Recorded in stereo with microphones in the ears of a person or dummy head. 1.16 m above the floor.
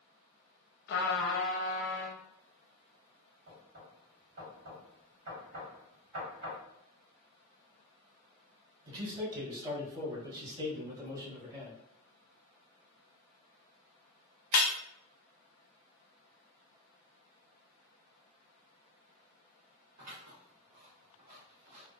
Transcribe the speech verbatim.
The two spectators started forward, but she stayed them with a motion of her head.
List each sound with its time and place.
0.9 s a trumpet: 50° left (ahead or behind), 0.6 m
3.5 s knocking: 45° right (ahead or behind), 1.5 m
8.9 s a man speaking: 25° right (ahead or behind), 0.8 m
14.5 s breaking glass: 50° left (ahead or behind), 0.7 m
20.0 s scissors: 50° right (ahead or behind), 1.1 m